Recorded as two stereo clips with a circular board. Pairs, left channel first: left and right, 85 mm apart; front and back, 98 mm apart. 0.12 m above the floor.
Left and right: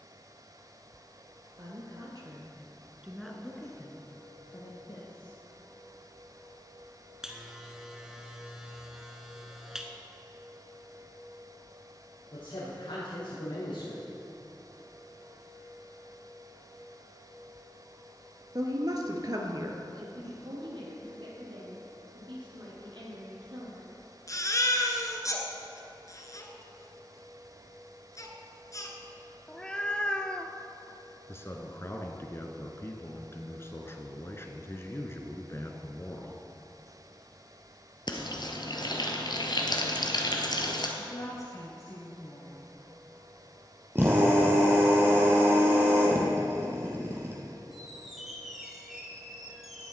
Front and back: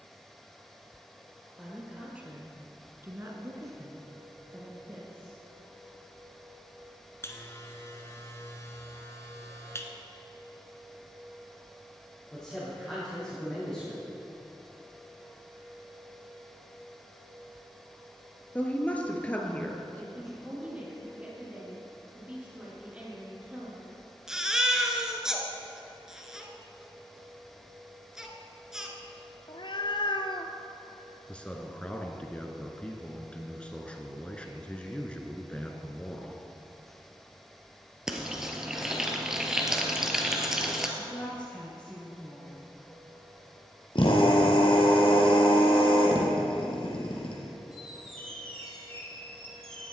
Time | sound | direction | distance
1.6 | a woman speaking | 100° right | 3 m
7.2 | a buzzer | 15° right | 1.2 m
12.3 | a man speaking | 85° left | 5 m
18.6 | a woman speaking | 70° right | 1.8 m
20.1 | a woman speaking | 105° right | 4 m
24.3 | a baby crying | 100° left | 1.4 m
29.5 | a cat meowing | 10° left | 0.7 m
31.3 | a man speaking | 70° left | 1.3 m
38.1 | frying | 95° left | 1.4 m
41.0 | a woman speaking | 75° left | 1.9 m
44.0 | a drill | 25° right | 2.5 m
47.7 | a squeak | 175° right | 1.5 m